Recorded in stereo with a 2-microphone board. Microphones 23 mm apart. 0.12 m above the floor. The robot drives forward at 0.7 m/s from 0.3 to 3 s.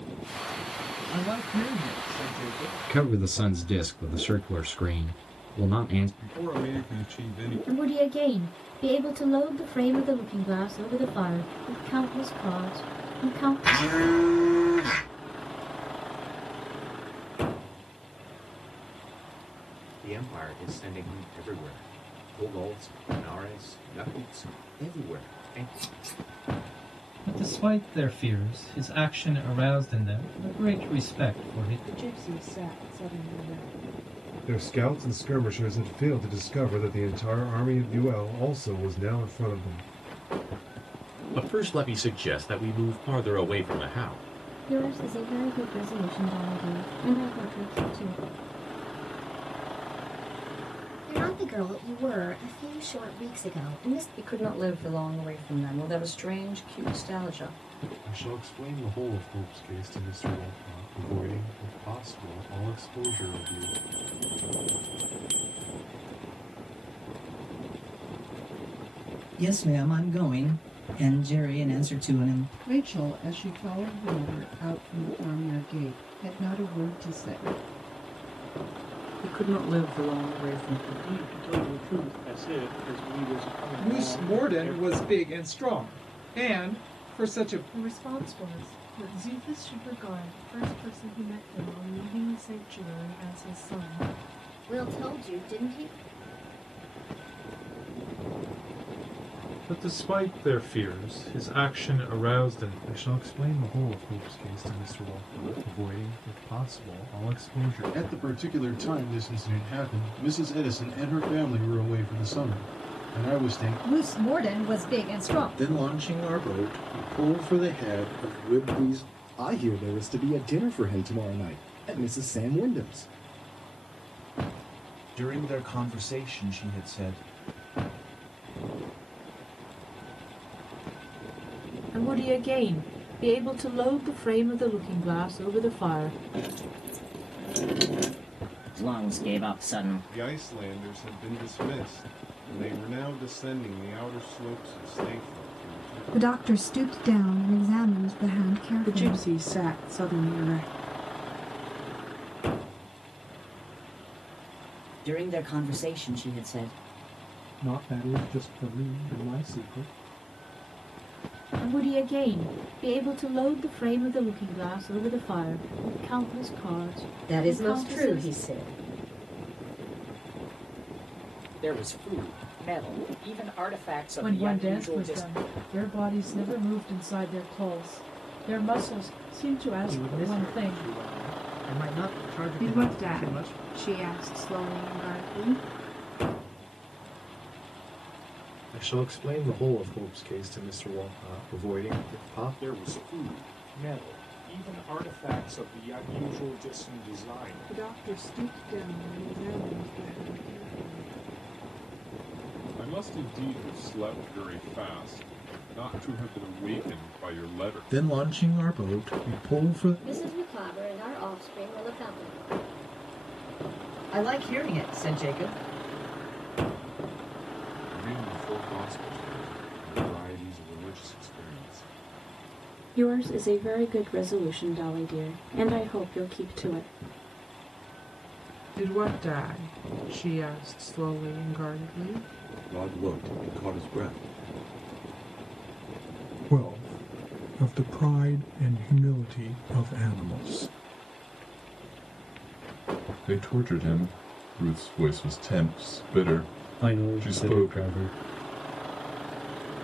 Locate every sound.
1.1 s a woman speaking: 50° right (ahead or behind), 2.5 m
2.9 s a man speaking: 15° right (ahead or behind), 1.4 m
6.2 s a man speaking: 25° right (ahead or behind), 1.8 m
7.7 s a woman speaking: 25° left (ahead or behind), 1.5 m
13.7 s a blender: 35° left (ahead or behind), 1.4 m
20.0 s a man speaking: 10° right (ahead or behind), 2.5 m
25.8 s scissors: 15° left (ahead or behind), 2 m
27.3 s a man speaking: 50° right (ahead or behind), 2.5 m
31.9 s a woman speaking: 5° right (ahead or behind), 2.5 m
34.5 s a man speaking: 45° left (ahead or behind), 2.5 m
41.4 s a man speaking: centre (ahead or behind), 1.2 m
44.7 s a woman speaking: 30° left (ahead or behind), 1.4 m
51.1 s a woman speaking: 30° left (ahead or behind), 1.4 m
54.2 s a woman speaking: 25° left (ahead or behind), 2 m
58.0 s a man speaking: 5° right (ahead or behind), 3 m
63.0 s a bell: 40° right (ahead or behind), 0.7 m
69.4 s a man speaking: 55° right (ahead or behind), 2.5 m
72.7 s a woman speaking: 40° left (ahead or behind), 2.5 m
79.2 s a woman speaking: 15° right (ahead or behind), 1.3 m
80.9 s a man speaking: 45° right (ahead or behind), 1.7 m
83.8 s a woman speaking: 5° right (ahead or behind), 1.6 m
87.7 s a woman speaking: 20° right (ahead or behind), 1.7 m
94.7 s a woman speaking: 10° left (ahead or behind), 2 m
99.7 s a man speaking: centre (ahead or behind), 1.1 m
102.9 s a man speaking: 25° left (ahead or behind), 1.2 m
107.9 s a man speaking: 5° right (ahead or behind), 3 m
113.8 s a woman speaking: 30° left (ahead or behind), 1.3 m
115.6 s a man speaking: 45° right (ahead or behind), 1.4 m
119.4 s a man speaking: 5° left (ahead or behind), 2.5 m
125.2 s a man speaking: 25° left (ahead or behind), 2.5 m
131.9 s a woman speaking: 5° left (ahead or behind), 1.1 m
136.3 s dripping: 45° right (ahead or behind), 2.0 m
138.8 s a man speaking: 40° right (ahead or behind), 1.6 m
140.1 s a man speaking: 35° left (ahead or behind), 2 m
146.1 s a woman speaking: 20° left (ahead or behind), 1.1 m
148.9 s a woman speaking: 20° right (ahead or behind), 1.4 m
155.1 s a man speaking: 10° right (ahead or behind), 1.9 m
157.6 s a man speaking: 35° left (ahead or behind), 1.7 m
161.6 s a woman speaking: 20° right (ahead or behind), 1.5 m
167.3 s a woman speaking: 35° right (ahead or behind), 1.6 m
171.6 s a man speaking: 10° left (ahead or behind), 2.5 m
174.2 s a woman speaking: 35° right (ahead or behind), 1.4 m
179.9 s a man speaking: 25° left (ahead or behind), 1.7 m
182.6 s a woman speaking: 40° left (ahead or behind), 2.0 m
188.7 s a man speaking: 15° right (ahead or behind), 1.9 m
192.6 s a man speaking: 10° left (ahead or behind), 2 m
197.7 s a woman speaking: 40° left (ahead or behind), 2.5 m
202.8 s a man speaking: 25° right (ahead or behind), 1.8 m
207.9 s a man speaking: 10° left (ahead or behind), 1.1 m
210.1 s a woman speaking: 5° left (ahead or behind), 2.5 m
214.1 s a woman speaking: 55° right (ahead or behind), 2.5 m
217.9 s a man speaking: 15° right (ahead or behind), 1.9 m
223.0 s a woman speaking: 40° right (ahead or behind), 1.4 m
228.8 s a woman speaking: 10° left (ahead or behind), 1.3 m
232.7 s a man speaking: 10° right (ahead or behind), 2 m
236.5 s a man speaking: 10° left (ahead or behind), 1.5 m
243.3 s a man speaking: 25° left (ahead or behind), 1.3 m
246.8 s a man speaking: 25° right (ahead or behind), 1.2 m